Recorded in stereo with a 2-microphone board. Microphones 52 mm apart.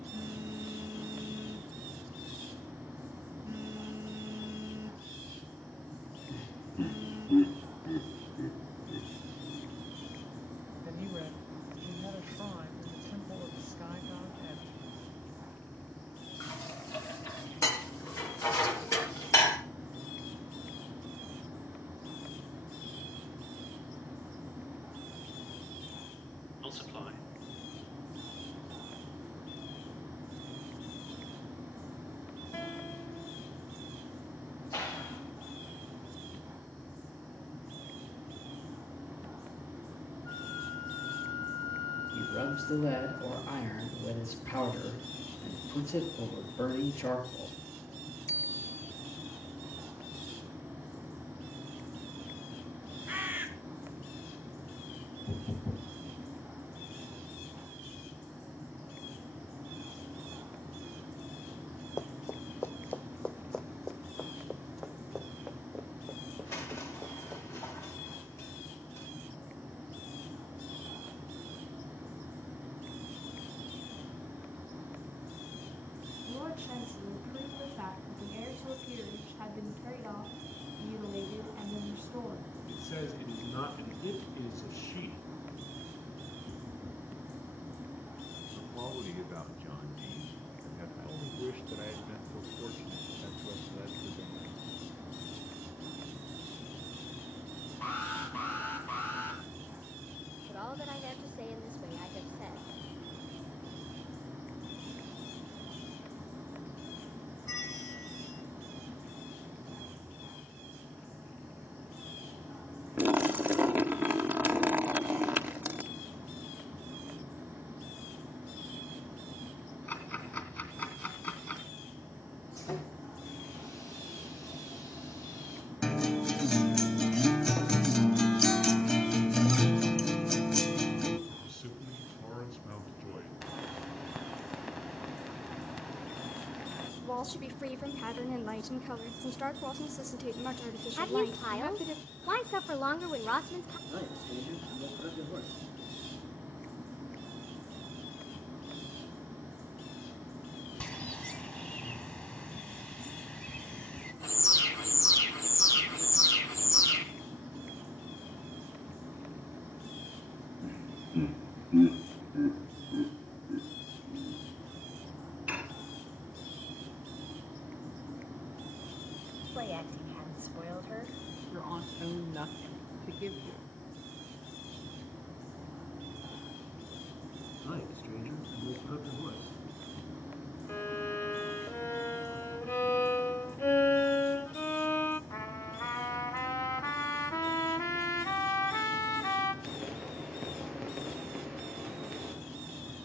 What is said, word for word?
Then he read, "He had a shrine in the temple of the sky god Agni." Multiply. He rubs the lead or iron with his powder and puts it over burning charcoal. Lord Chancellor proved the fact that the heir to a peerage had been carried off, mutilated, and then restored. It says it is not an it, it is a she. A quality about John Dee that had only wished that I had been so fortunate as to have led the band. But all that I have to say in this way I have said. Walls should be free from pattern and light and color, since dark walls necessitate much artificial have light. You tiles? Have Why suffer longer when Rossman's... Right, stranger. You will put up your horse. Play acting hadn't spoiled her. Your aunt owned nothing to give you. Right, stranger, and we'll put up your horse.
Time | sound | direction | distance
0.1 | a phone buzzing | 65° right (ahead or behind) | 1.7 m
6.3 | laughter | 45° left (ahead or behind) | 2.5 m
10.8 | a woman speaking | 45° right (ahead or behind) | 2.0 m
16.4 | dishes clattering | 75° left (ahead or behind) | 5.5 m
26.6 | a man speaking | 5° left (ahead or behind) | 5.5 m
32.5 | a guitar | 75° left (ahead or behind) | 4.5 m
34.7 | a clap | 85° left | 8.5 m
40.2 | a flute | 80° left | 8 m
42.1 | a man speaking | 75° left (ahead or behind) | 6.5 m
48.3 | a bicycle bell | 80° left | 4.5 m
53.1 | a bird | 30° right (ahead or behind) | 2 m
55.3 | knocking | 45° left (ahead or behind) | 2 m
62.0 | running footsteps | 65° left (ahead or behind) | 0.8 m
66.5 | crushing | 75° left (ahead or behind) | 8.5 m
76.3 | a woman speaking | 30° right (ahead or behind) | 3.5 m
82.7 | a man speaking | 75° left (ahead or behind) | 4.5 m
86.5 | knocking | 60° right (ahead or behind) | 2.5 m
88.5 | a man speaking | 35° right (ahead or behind) | 2.5 m
91.0 | a man speaking | 30° right (ahead or behind) | 1.1 m
97.8 | an alarm | 40° left (ahead or behind) | 6 m
100.5 | a woman speaking | 25° right (ahead or behind) | 0.9 m
107.5 | a bell | 80° left | 6.5 m
113.0 | a splash | 35° right (ahead or behind) | 1.6 m
119.9 | ticking | 35° left (ahead or behind) | 3 m
122.6 | sawing | 85° left | 6 m
125.8 | a guitar | 10° left (ahead or behind) | 1.5 m
131.3 | a man speaking | 10° left (ahead or behind) | 4 m
133.4 | a pop | centre (ahead or behind) | 2.5 m
137.0 | a woman speaking | centre (ahead or behind) | 1.0 m
141.0 | a woman speaking | 30° left (ahead or behind) | 0.8 m
143.9 | a man speaking | 50° right (ahead or behind) | 4.5 m
150.8 | a bird | 25° left (ahead or behind) | 2 m
154.2 | an alarm | 75° left (ahead or behind) | 3 m
160.6 | laughter | 30° right (ahead or behind) | 8 m
165.5 | dishes clattering | 25° right (ahead or behind) | 2.5 m
169.6 | a woman speaking | 45° right (ahead or behind) | 1.5 m
171.5 | a woman speaking | 35° right (ahead or behind) | 1.0 m
177.6 | a man speaking | 40° left (ahead or behind) | 3.5 m
180.7 | a violin | 50° left (ahead or behind) | 1.1 m
185.3 | a trumpet | 75° left (ahead or behind) | 1.7 m
189.6 | a pop | centre (ahead or behind) | 7.5 m